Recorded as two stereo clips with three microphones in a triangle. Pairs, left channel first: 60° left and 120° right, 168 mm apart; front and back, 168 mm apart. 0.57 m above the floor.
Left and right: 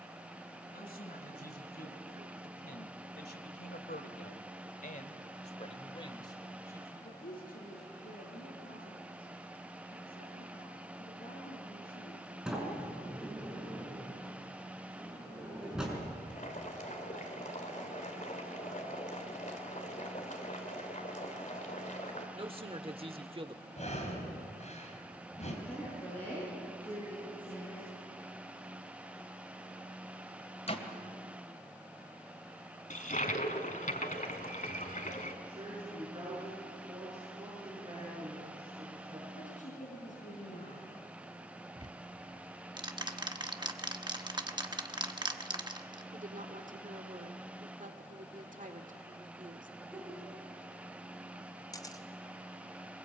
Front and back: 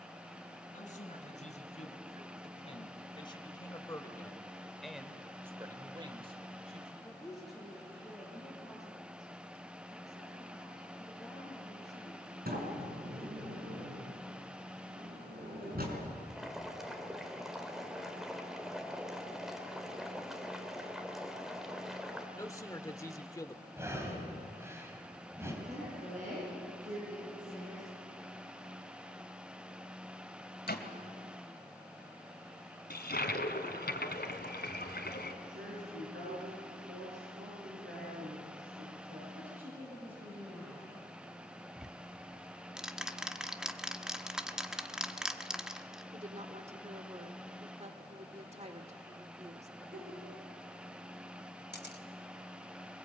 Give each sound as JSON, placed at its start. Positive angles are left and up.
{"t": 0.7, "sound": "a man speaking", "azimuth_deg": 40, "distance_m": 3.5}
{"t": 7.0, "sound": "a woman speaking", "azimuth_deg": 90, "distance_m": 8.0}
{"t": 12.4, "sound": "a sliding door", "azimuth_deg": 155, "distance_m": 5.0}
{"t": 16.3, "sound": "boiling", "azimuth_deg": 90, "distance_m": 2.5}
{"t": 22.4, "sound": "a man speaking", "azimuth_deg": -65, "distance_m": 1.2}
{"t": 23.8, "sound": "breathing", "azimuth_deg": 105, "distance_m": 4.0}
{"t": 25.6, "sound": "a woman speaking", "azimuth_deg": 140, "distance_m": 7.0}
{"t": 30.7, "sound": "a door slam", "azimuth_deg": 10, "distance_m": 2.5}
{"t": 32.9, "sound": "a toilet flushing", "azimuth_deg": 20, "distance_m": 2.0}
{"t": 35.4, "sound": "a woman speaking", "azimuth_deg": 175, "distance_m": 7.5}
{"t": 39.4, "sound": "a woman speaking", "azimuth_deg": 100, "distance_m": 5.0}
{"t": 41.8, "sound": "ticking", "azimuth_deg": -100, "distance_m": 1.0}
{"t": 46.1, "sound": "a woman speaking", "azimuth_deg": -140, "distance_m": 1.6}
{"t": 49.8, "sound": "laughter", "azimuth_deg": 160, "distance_m": 7.5}
{"t": 51.7, "sound": "a camera shutter", "azimuth_deg": -10, "distance_m": 1.9}